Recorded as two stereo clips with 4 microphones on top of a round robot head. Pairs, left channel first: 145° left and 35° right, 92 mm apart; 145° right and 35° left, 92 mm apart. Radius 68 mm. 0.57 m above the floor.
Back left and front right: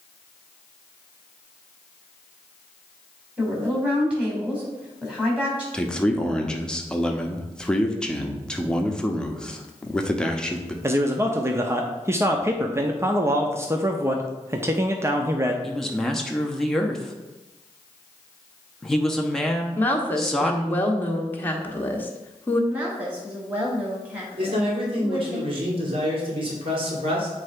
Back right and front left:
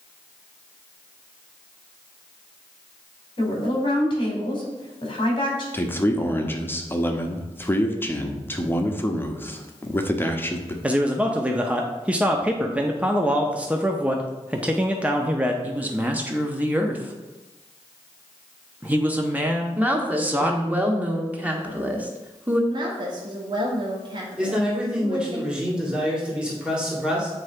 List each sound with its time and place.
3.4 s a woman speaking: 115° right, 3 m
5.7 s a man speaking: 150° right, 0.9 m
10.8 s a man speaking: 25° right, 0.7 m
15.6 s a man speaking: 70° left, 0.8 m
19.8 s a woman speaking: 95° left, 1.1 m
22.7 s a woman speaking: 35° left, 1.3 m
24.4 s a man speaking: 45° right, 2.5 m